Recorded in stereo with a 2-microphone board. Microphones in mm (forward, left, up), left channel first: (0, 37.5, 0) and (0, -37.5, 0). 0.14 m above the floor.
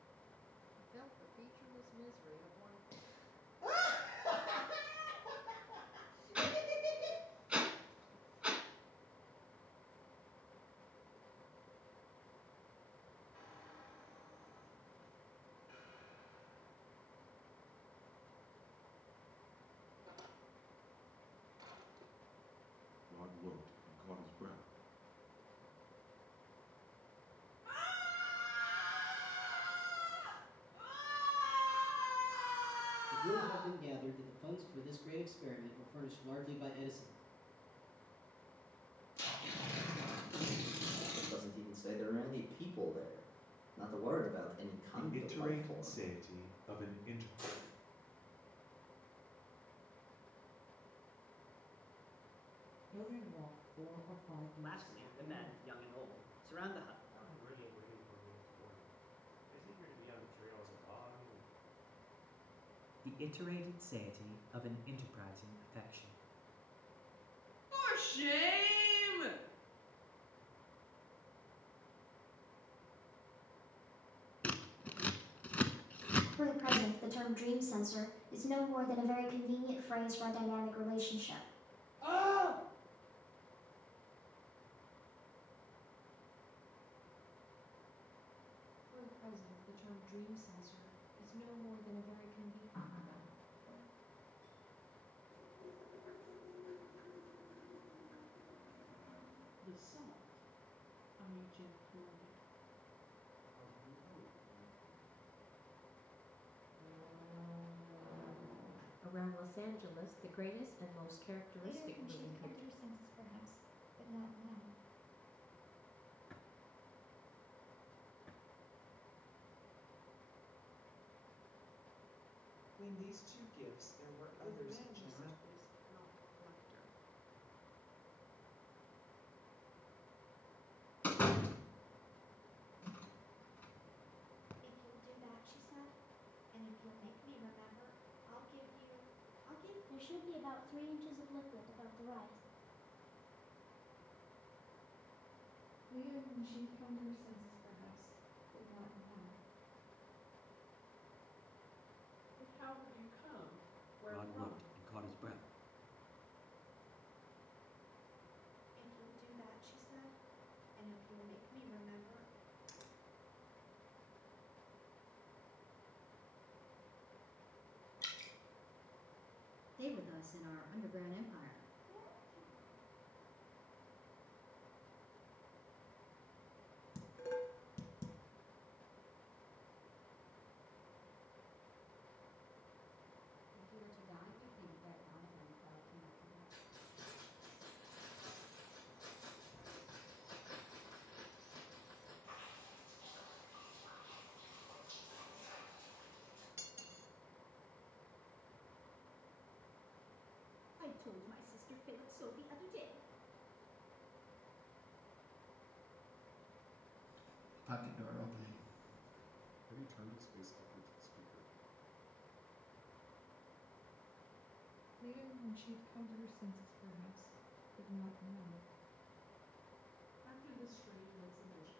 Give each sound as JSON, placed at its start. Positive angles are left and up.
{"t": 0.8, "sound": "a woman speaking", "side_deg": -25, "distance_m": 1.1}
{"t": 2.9, "sound": "laughter", "side_deg": 35, "distance_m": 3.0}
{"t": 6.3, "sound": "a whoosh", "side_deg": -15, "distance_m": 0.8}
{"t": 13.3, "sound": "a squeak", "side_deg": 20, "distance_m": 3.5}
{"t": 20.1, "sound": "a drawer", "side_deg": -60, "distance_m": 1.2}
{"t": 23.1, "sound": "a man speaking", "side_deg": -20, "distance_m": 1.5}
{"t": 27.6, "sound": "a scream", "side_deg": 45, "distance_m": 2.5}
{"t": 33.1, "sound": "a man speaking", "side_deg": 10, "distance_m": 3.0}
{"t": 39.2, "sound": "tearing paper", "side_deg": 35, "distance_m": 3.5}
{"t": 41.2, "sound": "a man speaking", "side_deg": 30, "distance_m": 4.5}
{"t": 45.0, "sound": "a man speaking", "side_deg": 40, "distance_m": 3.0}
{"t": 47.4, "sound": "a gunshot", "side_deg": 20, "distance_m": 4.0}
{"t": 52.9, "sound": "a woman speaking", "side_deg": 50, "distance_m": 4.0}
{"t": 54.6, "sound": "a man speaking", "side_deg": 15, "distance_m": 1.7}
{"t": 57.0, "sound": "a man speaking", "side_deg": 50, "distance_m": 4.5}
{"t": 63.0, "sound": "a man speaking", "side_deg": -30, "distance_m": 1.2}
{"t": 67.7, "sound": "a shout", "side_deg": 35, "distance_m": 2.0}
{"t": 74.4, "sound": "scissors", "side_deg": 20, "distance_m": 0.5}
{"t": 76.4, "sound": "a woman speaking", "side_deg": 30, "distance_m": 5.5}
{"t": 82.0, "sound": "a scream", "side_deg": 50, "distance_m": 3.0}
{"t": 88.9, "sound": "a woman speaking", "side_deg": 30, "distance_m": 3.0}
{"t": 92.7, "sound": "a running tap", "side_deg": 30, "distance_m": 4.0}
{"t": 99.6, "sound": "a woman speaking", "side_deg": -10, "distance_m": 1.7}
{"t": 103.6, "sound": "a man speaking", "side_deg": 30, "distance_m": 5.5}
{"t": 106.8, "sound": "a squeak", "side_deg": 5, "distance_m": 3.5}
{"t": 109.0, "sound": "a woman speaking", "side_deg": 35, "distance_m": 1.5}
{"t": 111.6, "sound": "a woman speaking", "side_deg": -10, "distance_m": 2.5}
{"t": 116.3, "sound": "a drawer", "side_deg": 10, "distance_m": 1.1}
{"t": 122.8, "sound": "a woman speaking", "side_deg": 40, "distance_m": 1.9}
{"t": 124.3, "sound": "a woman speaking", "side_deg": -10, "distance_m": 1.2}
{"t": 131.0, "sound": "a door slam", "side_deg": 25, "distance_m": 0.9}
{"t": 134.6, "sound": "a woman speaking", "side_deg": 25, "distance_m": 3.0}
{"t": 139.9, "sound": "a woman speaking", "side_deg": 15, "distance_m": 3.5}
{"t": 145.9, "sound": "a woman speaking", "side_deg": 40, "distance_m": 3.5}
{"t": 152.4, "sound": "a woman speaking", "side_deg": 45, "distance_m": 4.5}
{"t": 154.1, "sound": "a man speaking", "side_deg": 0, "distance_m": 1.1}
{"t": 158.8, "sound": "a woman speaking", "side_deg": -5, "distance_m": 2.5}
{"t": 162.7, "sound": "a finger snap", "side_deg": 50, "distance_m": 1.5}
{"t": 168.0, "sound": "dripping", "side_deg": 45, "distance_m": 1.4}
{"t": 169.8, "sound": "a woman speaking", "side_deg": -30, "distance_m": 1.9}
{"t": 171.9, "sound": "a child speaking", "side_deg": 0, "distance_m": 2.5}
{"t": 176.9, "sound": "dishes clattering", "side_deg": 40, "distance_m": 1.2}
{"t": 183.5, "sound": "a woman speaking", "side_deg": 55, "distance_m": 3.0}
{"t": 186.5, "sound": "keys jangling", "side_deg": 50, "distance_m": 3.5}
{"t": 192.2, "sound": "dripping", "side_deg": 25, "distance_m": 3.0}
{"t": 196.6, "sound": "cutlery clinking", "side_deg": -35, "distance_m": 1.2}
{"t": 200.8, "sound": "a woman speaking", "side_deg": -25, "distance_m": 1.9}
{"t": 207.1, "sound": "a sliding door", "side_deg": -30, "distance_m": 1.5}
{"t": 209.7, "sound": "a man speaking", "side_deg": -45, "distance_m": 1.5}
{"t": 215.0, "sound": "a woman speaking", "side_deg": 25, "distance_m": 2.5}
{"t": 220.2, "sound": "a woman speaking", "side_deg": 35, "distance_m": 5.5}